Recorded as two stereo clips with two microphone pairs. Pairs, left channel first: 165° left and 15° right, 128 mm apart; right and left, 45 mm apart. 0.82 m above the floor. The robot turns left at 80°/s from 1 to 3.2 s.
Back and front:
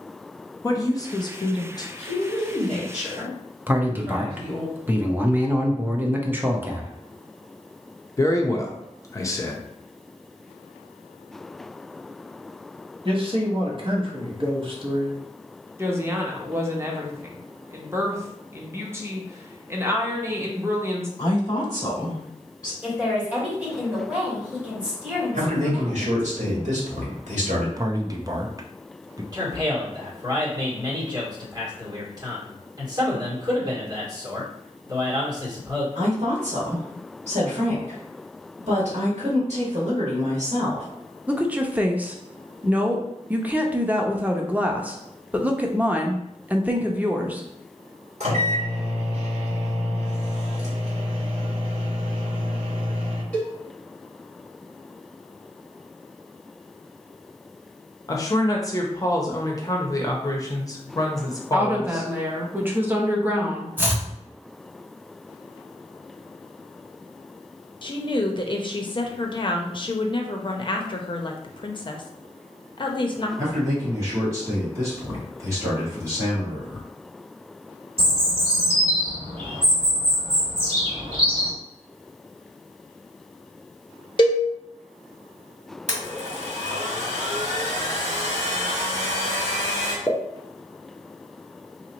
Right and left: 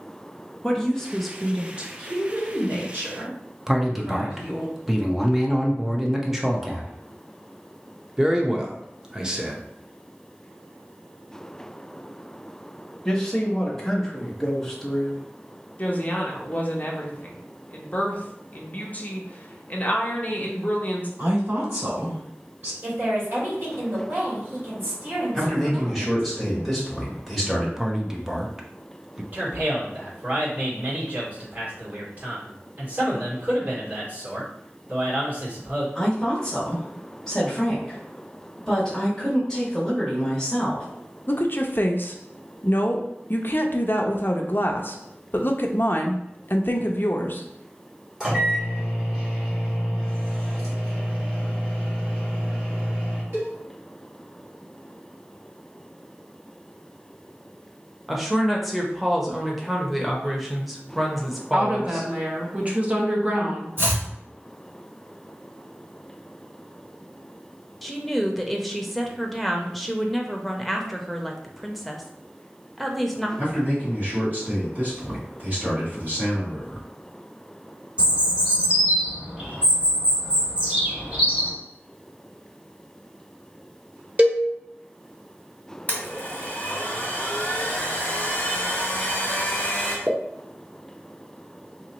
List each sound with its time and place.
0.6 s a woman speaking: 160° right, 0.7 m; by 1.9 s 130° left, 0.7 m
2.0 s a woman speaking: 145° left, 2 m; by 4.7 s 45° left, 2 m
3.7 s a man speaking: 25° left, 0.6 m
8.2 s a man speaking: 140° left, 0.7 m
13.1 s a man speaking: 10° right, 1.0 m
15.8 s a woman speaking: 70° right, 0.8 m
21.2 s a woman speaking: 110° left, 1.5 m
22.8 s a woman speaking: 60° left, 2.5 m
25.3 s a man speaking: 5° left, 1.8 m
27.8 s a man speaking: 25° left, 0.5 m
29.3 s a man speaking: 40° left, 1.8 m
36.0 s a woman speaking: straight ahead, 1.8 m
41.3 s a woman speaking: 90° right, 0.6 m
48.2 s a microwave: 15° left, 1.9 m
53.3 s a cowbell: 85° left, 1.4 m
58.1 s a woman speaking: 175° left, 0.8 m
61.5 s a woman speaking: 50° left, 0.9 m
63.8 s chopping: 60° left, 1.0 m
67.8 s a woman speaking: straight behind, 0.7 m
73.4 s a man speaking: 50° left, 1.8 m
78.0 s a bird: 25° left, 1.9 m
84.2 s a cowbell: 125° left, 1.3 m
85.9 s a blender: 40° right, 1.1 m
90.1 s a pop: 110° left, 0.9 m